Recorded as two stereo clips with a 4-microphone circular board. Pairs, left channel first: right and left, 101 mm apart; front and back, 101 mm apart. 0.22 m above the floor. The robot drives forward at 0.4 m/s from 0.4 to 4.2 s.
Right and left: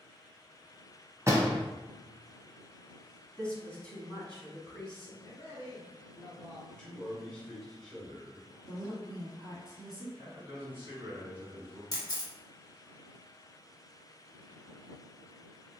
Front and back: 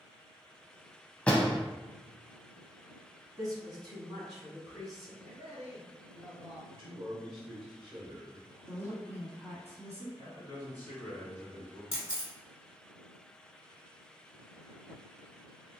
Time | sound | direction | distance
1.3 | a door slam | 65° left | 0.9 m
3.4 | a woman speaking | 160° right | 1.3 m
5.2 | a man speaking | 175° left | 2.0 m
6.7 | a man speaking | 170° right | 1.9 m
8.7 | a woman speaking | 120° left | 1.8 m
10.2 | a man speaking | 155° left | 1.6 m
11.9 | a camera shutter | 130° right | 1.5 m